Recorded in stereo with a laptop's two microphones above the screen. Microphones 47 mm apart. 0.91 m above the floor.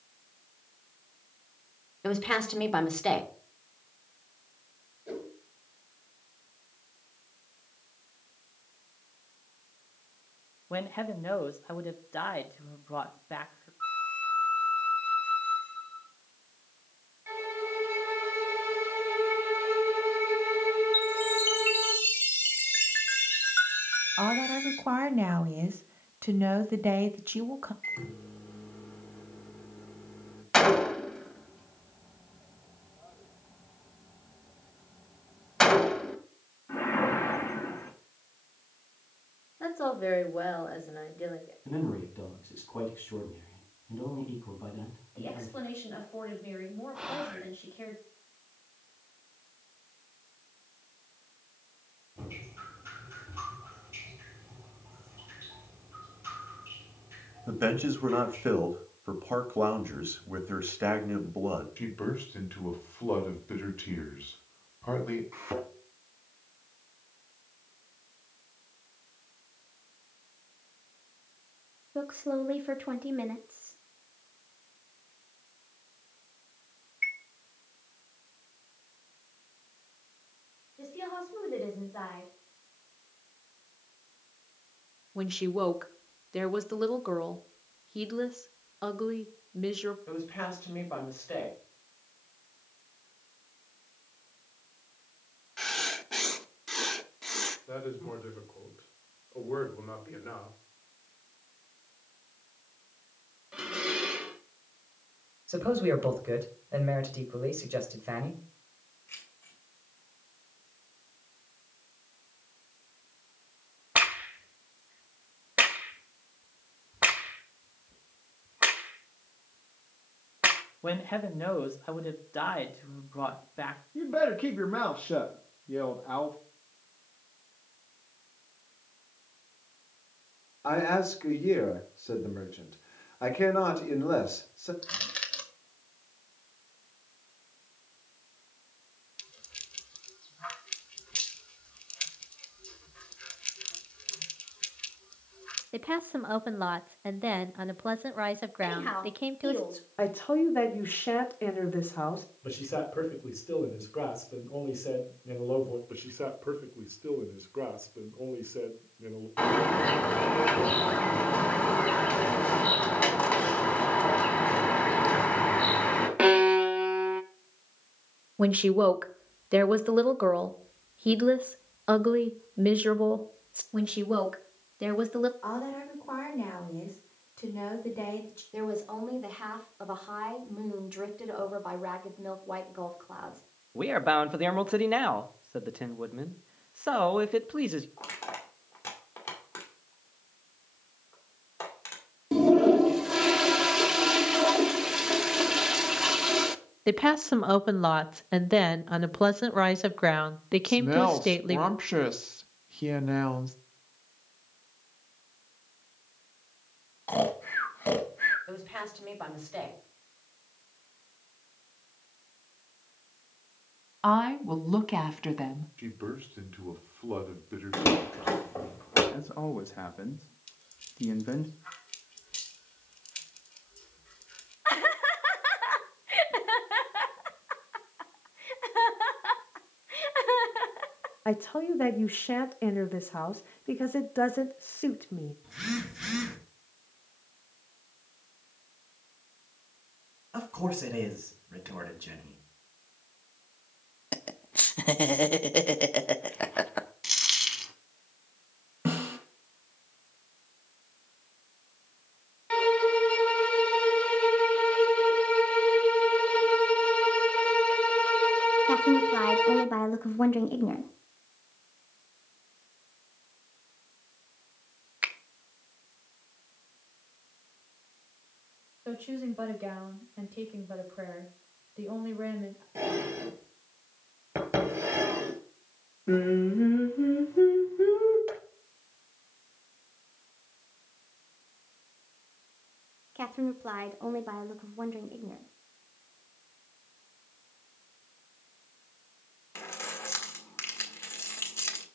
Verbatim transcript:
It was passed to me by mistake. When heaven knows I would have died to have brought back her. All that I require now is to know the day that you will come. That's all very well as an idyllic. The memory of dogs is quite extraordinary, and only equaled by that. The explanation afforded Mary more pleasure than she cared. The benches were not filled for park loungers with their stagnant blood. She burst into a flood of bitter tears, partly... Look slowly for twenty minutes. Just feel how smooth it is inside. When she woke, there was the little girl, heedless, ugly, miserable. It was passed to me by mistake. That is more difficult. A word will not be enough. Suppose we are both good, and merit it equally, suggested Fanny. When heaven knows I would have died to have brought back... You better keep your mouth shut, yelled Alf. I ask a year, said the merchant. I cannot in less... They passed some open lots, and then, on a pleasant rise of ground, Anyhow, they came to a... I tell you that you shan't enter this house. But she sat perfectly still in his grasp, and only said in a low voice... But she sat perfectly still in his grasp, and only said in a low... When she woke, there was the little girl, heedless, ugly, miserable. When she woke, there was the little... All that I require now is to know the day that... There was only the half of a high moon drifted over by ragged milk-white gulf clouds. We are bound for the Emerald City now, said the Tin Woodman. So, if it pleases... They passed some open lots, and then, on a pleasant rise of ground, they came Smells to a stately... Scrumptious, he announced. It was passed to me by mistake. I will look after them. She burst into a flood of bitter tears. As always happens, the invent... I tell you that you shan't enter this house because it doesn't suit me. Of course it is, retorted Jenny. Captain replied only by a look of wondering ignorance. So choosing but a gown and taking but a prayer, the only raiment... Catherine replied only by a look of wondering ignorance.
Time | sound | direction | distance
2.0 | a woman speaking | 15° left (ahead or behind) | 2 m
5.1 | a whoosh | 30° right (ahead or behind) | 6 m
10.7 | a man speaking | 60° left (ahead or behind) | 1.1 m
13.8 | a flute | 30° left (ahead or behind) | 1.2 m
17.3 | a violin | 55° right (ahead or behind) | 3.5 m
20.9 | a chime | 50° left (ahead or behind) | 1.1 m
24.2 | a woman speaking | 50° right (ahead or behind) | 1.0 m
27.8 | a microwave | 35° left (ahead or behind) | 3 m
30.5 | a gunshot | 15° left (ahead or behind) | 1.5 m
36.7 | a whoosh | 75° left (ahead or behind) | 1.5 m
39.6 | a woman speaking | 50° left (ahead or behind) | 1.8 m
41.6 | a man speaking | 55° left (ahead or behind) | 4.5 m
45.1 | a woman speaking | 60° left (ahead or behind) | 4 m
46.9 | whispering | 15° right (ahead or behind) | 0.6 m
52.2 | dripping | 60° right (ahead or behind) | 5.5 m
57.5 | a man speaking | 55° right (ahead or behind) | 1.8 m
61.8 | a man speaking | 55° left (ahead or behind) | 2.5 m
65.3 | a thud | 55° right (ahead or behind) | 4 m
72.0 | a woman speaking | 30° right (ahead or behind) | 1.8 m
77.0 | a chime | 15° right (ahead or behind) | 1.1 m
80.8 | a woman speaking | 75° left (ahead or behind) | 4 m
85.2 | a woman speaking | 10° right (ahead or behind) | 0.8 m
90.1 | a woman speaking | 65° left (ahead or behind) | 4.5 m
95.6 | writing | 5° left (ahead or behind) | 0.6 m
97.7 | a woman speaking | 70° left (ahead or behind) | 3.5 m
103.5 | dishes clattering | 15° right (ahead or behind) | 1.8 m
105.5 | a man speaking | 50° right (ahead or behind) | 3 m
109.1 | keys jangling | 65° left (ahead or behind) | 4.5 m
114.0 | a crack | 35° right (ahead or behind) | 2 m
120.8 | a man speaking | 55° left (ahead or behind) | 1.3 m
124.0 | a man speaking | 30° left (ahead or behind) | 1.4 m
130.6 | a man speaking | 80° left | 2 m
134.8 | crushing | 25° left (ahead or behind) | 1.7 m
139.2 | a rattle | 25° left (ahead or behind) | 0.9 m
145.7 | a woman speaking | 40° right (ahead or behind) | 0.5 m
148.6 | a woman speaking | 45° left (ahead or behind) | 1.7 m
150.0 | a woman speaking | 50° left (ahead or behind) | 2 m
152.4 | a man speaking | 70° left (ahead or behind) | 3.5 m
155.9 | a man speaking | 55° right (ahead or behind) | 1.8 m
159.4 | a bird | 35° left (ahead or behind) | 1.6 m
166.2 | a violin | 25° right (ahead or behind) | 0.8 m
168.4 | a woman speaking | 35° right (ahead or behind) | 0.6 m
173.7 | a woman speaking | 20° right (ahead or behind) | 1.2 m
175.4 | a woman speaking | 65° left (ahead or behind) | 4 m
178.5 | a woman speaking | 20° right (ahead or behind) | 3.5 m
183.8 | a man speaking | 25° right (ahead or behind) | 0.9 m
188.0 | crushing | 65° left (ahead or behind) | 2.5 m
192.3 | a toilet flushing | 10° right (ahead or behind) | 0.6 m
196.9 | a woman speaking | 10° right (ahead or behind) | 0.6 m
200.7 | a woman speaking | 15° right (ahead or behind) | 0.9 m
207.1 | snoring | 45° left (ahead or behind) | 1.1 m
208.5 | a woman speaking | 25° right (ahead or behind) | 5 m
214.0 | a woman speaking | 10° right (ahead or behind) | 0.9 m
215.8 | a man speaking | 40° right (ahead or behind) | 2 m
217.7 | a door slam | 70° left (ahead or behind) | 3.5 m
219.1 | a man speaking | 65° left (ahead or behind) | 1.1 m
220.5 | a rattle | 25° left (ahead or behind) | 1.1 m
224.7 | laughter | 45° left (ahead or behind) | 0.8 m
231.2 | a woman speaking | 50° left (ahead or behind) | 1.0 m
235.4 | a phone buzzing | 10° right (ahead or behind) | 2.5 m
240.3 | a man speaking | 45° right (ahead or behind) | 5 m
244.1 | laughter | 35° left (ahead or behind) | 0.6 m
247.0 | a dropped coin | 5° right (ahead or behind) | 0.8 m
248.8 | a snare drum | 55° right (ahead or behind) | 5.5 m
252.5 | a violin | 25° left (ahead or behind) | 0.7 m
258.6 | a woman speaking | 50° left (ahead or behind) | 1.1 m
265.0 | a finger snap | 35° right (ahead or behind) | 0.8 m
268.9 | a woman speaking | 40° right (ahead or behind) | 5 m
272.8 | dishes clattering | 65° right (ahead or behind) | 3 m
276.1 | singing | 75° left (ahead or behind) | 2.5 m
278.3 | tapping | 35° right (ahead or behind) | 5 m
283.1 | a woman speaking | 50° right (ahead or behind) | 1.2 m
289.6 | keys jangling | 70° left (ahead or behind) | 1.7 m